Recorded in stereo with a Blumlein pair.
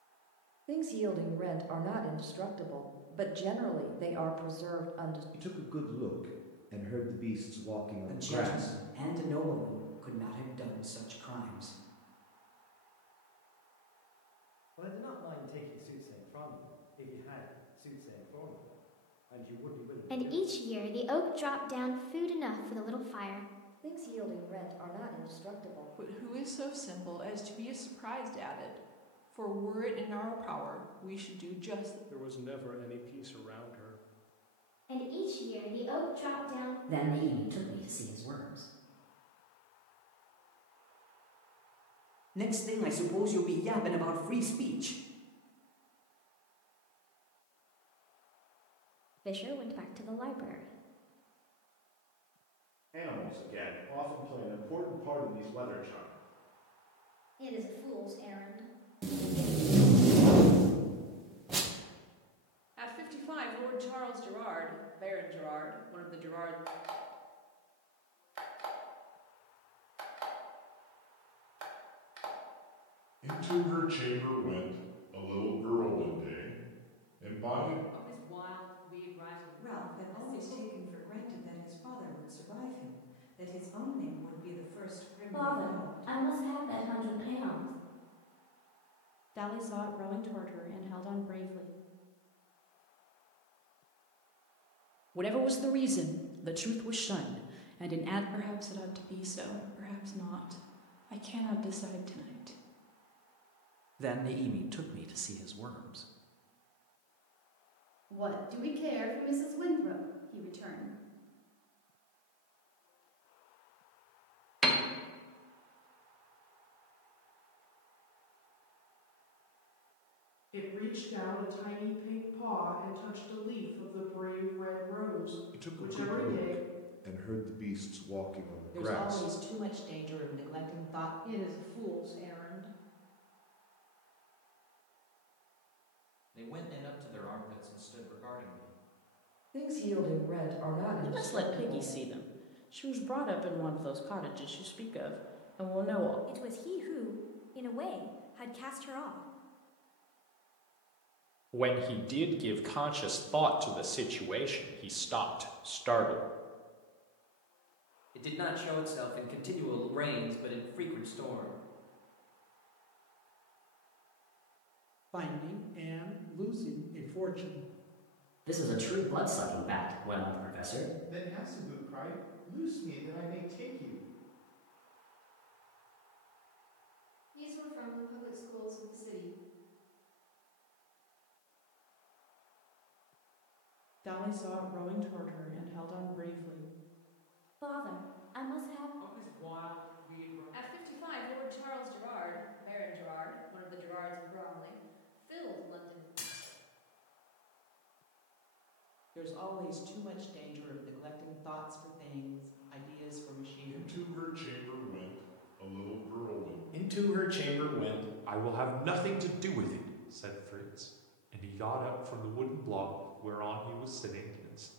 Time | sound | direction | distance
0.7 | a woman speaking | 45° right | 0.6 m
5.3 | a man speaking | 10° right | 0.5 m
8.1 | a man speaking | 20° right | 1.2 m
14.8 | a man speaking | 60° left | 0.6 m
20.1 | a woman speaking | 5° left | 0.5 m
23.8 | a woman speaking | 15° right | 0.9 m
26.0 | a woman speaking | 5° right | 0.6 m
32.1 | a man speaking | straight ahead | 0.6 m
34.9 | a woman speaking | 50° left | 1.7 m
36.9 | a man speaking | 50° right | 0.6 m
42.4 | a man speaking | 10° right | 0.9 m
49.2 | a woman speaking | 10° right | 0.6 m
52.9 | a man speaking | 35° right | 0.9 m
57.4 | a woman speaking | 15° right | 1.2 m
59.0 | tape being pulled | 20° right | 0.5 m
62.8 | a woman speaking | 25° right | 0.9 m
66.7 | an alarm clock | 40° right | 1.0 m
73.2 | a man speaking | 25° right | 1.3 m
77.9 | a woman speaking | 50° left | 0.8 m
79.6 | a woman speaking | 15° left | 1.5 m
85.3 | a woman speaking | 40° left | 1.2 m
89.3 | a woman speaking | 25° left | 0.8 m
95.2 | a woman speaking | 10° right | 0.5 m
98.3 | a woman speaking | 15° right | 0.8 m
104.0 | a man speaking | 35° right | 0.5 m
108.1 | a woman speaking | 45° right | 1.0 m
114.6 | a piano | 15° right | 0.6 m
120.5 | a woman speaking | 65° left | 1.0 m
125.5 | a man speaking | 5° left | 0.7 m
128.7 | a woman speaking | 10° right | 1.3 m
131.2 | a woman speaking | 15° right | 0.6 m
136.3 | a man speaking | straight ahead | 1.5 m
139.5 | a woman speaking | 10° left | 1.8 m
141.0 | a woman speaking | 5° right | 0.6 m
146.3 | a woman speaking | 15° left | 0.6 m
151.5 | a man speaking | 20° right | 0.5 m
158.2 | a man speaking | 50° left | 0.8 m
165.1 | a woman speaking | 15° right | 0.8 m
168.5 | a man speaking | 40° right | 1.3 m
171.1 | a man speaking | 5° right | 1.5 m
177.3 | a woman speaking | 55° left | 1.9 m
184.0 | a woman speaking | 15° left | 1.1 m
187.6 | a woman speaking | straight ahead | 1.0 m
189.0 | a woman speaking | 55° left | 1.5 m
190.5 | a woman speaking | 60° left | 0.9 m
196.2 | dishes clattering | 50° left | 0.6 m
199.2 | a woman speaking | 5° left | 1.1 m
203.7 | a man speaking | 10° right | 1.9 m
206.7 | a man speaking | 40° left | 1.0 m
208.3 | a man speaking | 45° right | 0.7 m